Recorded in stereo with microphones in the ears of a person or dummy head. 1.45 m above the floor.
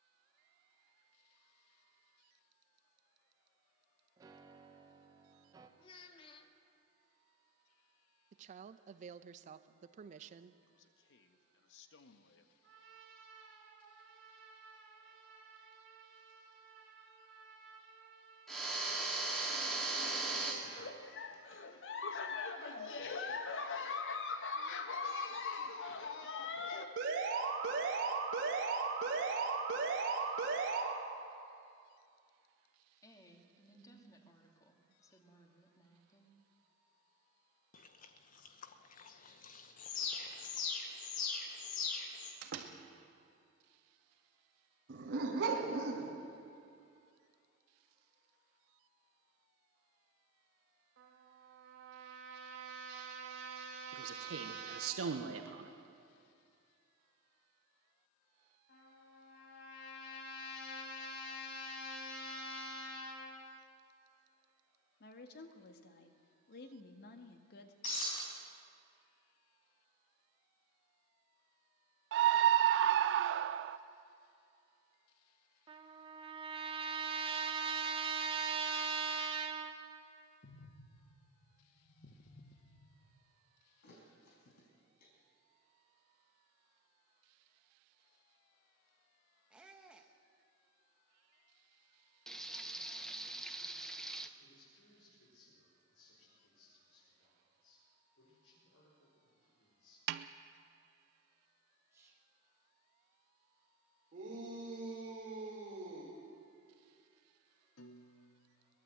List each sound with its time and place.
4.2 s a piano: 20° right (ahead or behind), 1.8 m
5.8 s a child speaking: 35° left (ahead or behind), 2 m
8.3 s a woman speaking: 45° right (ahead or behind), 0.9 m
10.6 s a man speaking: 75° left (ahead or behind), 1.4 m
12.6 s a trumpet: 75° right (ahead or behind), 7.5 m
18.5 s a drill: centre (ahead or behind), 3.5 m
20.6 s a giggle: 75° left (ahead or behind), 1.4 m
27.0 s an alarm: 75° right (ahead or behind), 3 m
33.0 s a woman speaking: 20° left (ahead or behind), 2.5 m
37.7 s chewing: 55° left (ahead or behind), 0.9 m
39.8 s an alarm: 50° left (ahead or behind), 4 m
42.4 s a door slam: 75° right (ahead or behind), 1.9 m
44.9 s a dog barking: 70° right (ahead or behind), 3 m
51.0 s a trumpet: 75° right (ahead or behind), 3 m
53.9 s a man speaking: 80° right, 1.4 m
58.7 s a trumpet: 75° left (ahead or behind), 5.5 m
65.0 s a woman speaking: 70° left (ahead or behind), 1.8 m
67.8 s breaking glass: 50° left (ahead or behind), 4.5 m
72.1 s a scream: 70° right (ahead or behind), 0.6 m
75.7 s a trumpet: 30° right (ahead or behind), 1.3 m
80.4 s an explosion: 60° left (ahead or behind), 1.3 m
83.8 s a thud: 65° left (ahead or behind), 4.5 m
89.5 s a squeak: 5° right (ahead or behind), 1.3 m
92.3 s frying: 5° left (ahead or behind), 1.1 m
94.4 s a man speaking: 85° left, 5.5 m
100.1 s a snare drum: 65° right (ahead or behind), 0.7 m
101.9 s whispering: 15° right (ahead or behind), 2.5 m
104.1 s a shout: 45° right (ahead or behind), 4.5 m
107.8 s a piano: 80° left, 1.3 m